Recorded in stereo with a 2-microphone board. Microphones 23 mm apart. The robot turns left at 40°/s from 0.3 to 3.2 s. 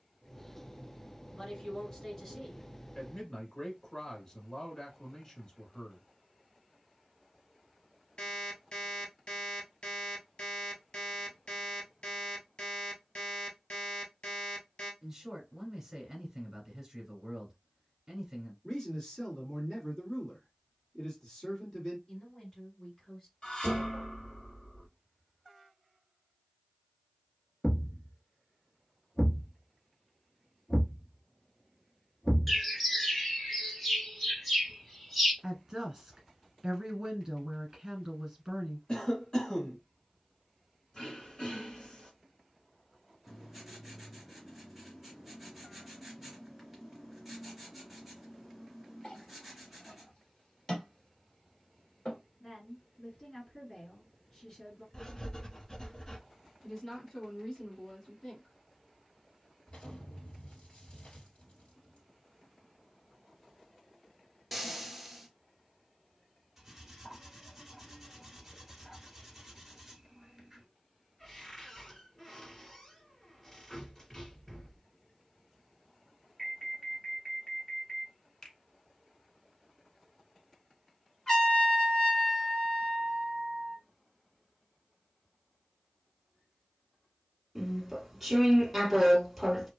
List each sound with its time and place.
1.3 s a man speaking: 50° left, 1.7 m; by 2.7 s 5° right, 1.7 m
3.0 s a man speaking: 30° left (ahead or behind), 1.2 m
8.2 s an alarm clock: 55° left (ahead or behind), 1.2 m
15.0 s a man speaking: 20° right (ahead or behind), 1.6 m
18.6 s a man speaking: 25° left (ahead or behind), 1.8 m
22.1 s a woman speaking: 25° left (ahead or behind), 2 m
23.4 s dishes clattering: 40° left (ahead or behind), 1.6 m
27.6 s a thud: 10° left (ahead or behind), 0.9 m
32.5 s a bird: centre (ahead or behind), 0.9 m
35.4 s a woman speaking: 30° right (ahead or behind), 1.3 m
38.9 s a cough: 30° left (ahead or behind), 1.5 m
40.9 s throat clearing: 30° left (ahead or behind), 1.8 m
43.3 s writing: 5° right (ahead or behind), 2 m
49.0 s a clink: 30° left (ahead or behind), 1.4 m
52.4 s a woman speaking: 15° left (ahead or behind), 2.0 m
54.9 s writing: 30° left (ahead or behind), 1.3 m
56.6 s a woman speaking: centre (ahead or behind), 1.4 m
59.7 s an explosion: 55° left (ahead or behind), 1.4 m
64.5 s frying: 5° right (ahead or behind), 0.7 m
66.6 s cutlery clinking: 15° right (ahead or behind), 1.1 m
71.2 s a cupboard door: 20° left (ahead or behind), 1.8 m
76.4 s an alarm: 5° right (ahead or behind), 0.9 m
78.4 s a finger snap: 30° left (ahead or behind), 1.0 m
81.3 s a trumpet: 20° left (ahead or behind), 1.3 m
87.5 s chewing: 10° right (ahead or behind), 0.7 m